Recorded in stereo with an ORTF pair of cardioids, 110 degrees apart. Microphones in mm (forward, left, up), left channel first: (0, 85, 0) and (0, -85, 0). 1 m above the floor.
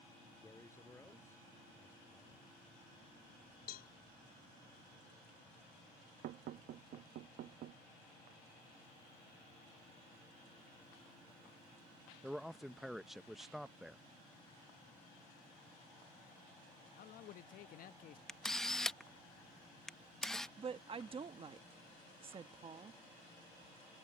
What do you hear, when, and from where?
0.4 s a man speaking: 15° left
3.7 s a cowbell: 65° left
6.2 s knocking: 65° right
12.2 s a man speaking: straight ahead
16.9 s a man speaking: 55° left
18.3 s a camera shutter: straight ahead
20.6 s a woman speaking: 35° right